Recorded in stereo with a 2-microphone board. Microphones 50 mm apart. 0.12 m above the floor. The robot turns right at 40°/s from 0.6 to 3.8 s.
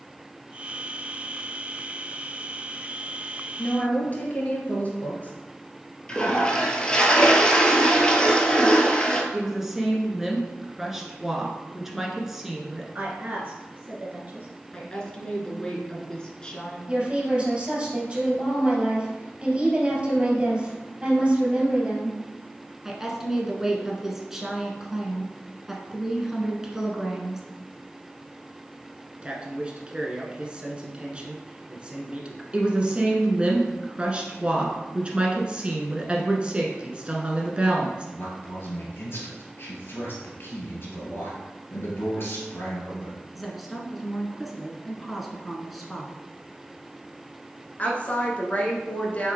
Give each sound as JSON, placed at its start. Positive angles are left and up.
{"t": 3.6, "sound": "a woman speaking", "side_deg": 30, "distance_m": 2.0}
{"t": 6.1, "sound": "a toilet flushing", "side_deg": 15, "distance_m": 1.0}
{"t": 9.3, "sound": "a woman speaking", "side_deg": -10, "distance_m": 1.3}
{"t": 12.9, "sound": "a woman speaking", "side_deg": -30, "distance_m": 1.9}
{"t": 14.7, "sound": "a woman speaking", "side_deg": 15, "distance_m": 1.2}
{"t": 16.9, "sound": "a woman speaking", "side_deg": -15, "distance_m": 3.0}
{"t": 22.9, "sound": "a woman speaking", "side_deg": -10, "distance_m": 1.2}
{"t": 29.2, "sound": "a man speaking", "side_deg": -20, "distance_m": 1.1}
{"t": 32.5, "sound": "a woman speaking", "side_deg": -25, "distance_m": 1.3}
{"t": 38.1, "sound": "a man speaking", "side_deg": 50, "distance_m": 2.5}
{"t": 43.4, "sound": "a woman speaking", "side_deg": 0, "distance_m": 1.3}
{"t": 47.8, "sound": "a woman speaking", "side_deg": 30, "distance_m": 1.3}